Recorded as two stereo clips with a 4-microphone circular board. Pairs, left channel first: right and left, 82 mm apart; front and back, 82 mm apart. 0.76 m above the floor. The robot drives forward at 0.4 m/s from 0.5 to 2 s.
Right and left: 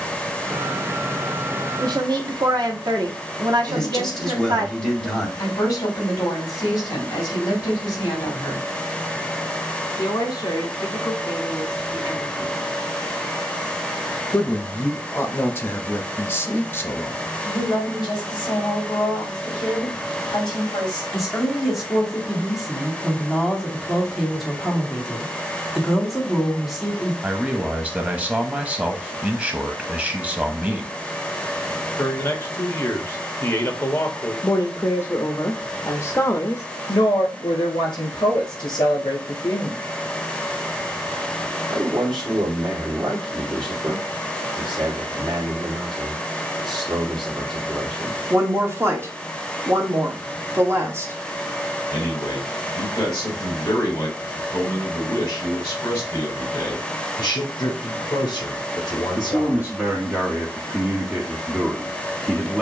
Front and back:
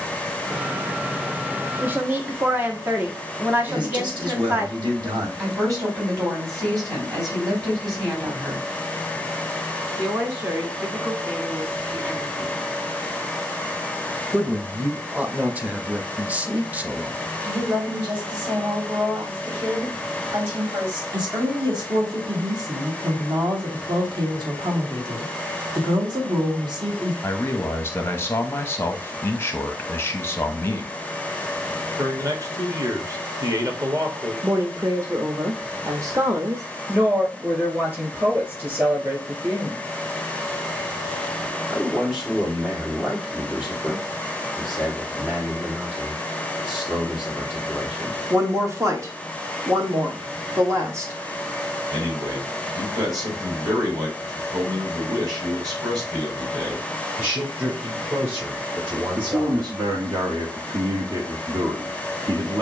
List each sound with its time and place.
1.8 s a woman speaking: 110° left, 1.1 m; by 4.7 s 115° left, 1.1 m
3.7 s a man speaking: 170° right, 2.5 m
5.4 s a woman speaking: 135° right, 3 m
10.0 s a woman speaking: 125° right, 2.5 m
14.3 s a man speaking: 125° right, 0.7 m
17.4 s a woman speaking: 125° right, 4 m
21.1 s a woman speaking: 175° left, 2 m
27.2 s a man speaking: 30° left, 0.8 m
32.0 s a man speaking: 150° right, 1.2 m
34.4 s a woman speaking: 140° right, 0.7 m
36.9 s a woman speaking: 120° right, 3 m
41.7 s a man speaking: 95° left, 2 m
48.3 s a woman speaking: 135° left, 1.3 m
51.9 s a man speaking: 140° right, 4 m
57.2 s a man speaking: 125° right, 3 m
59.1 s a man speaking: 160° left, 1.3 m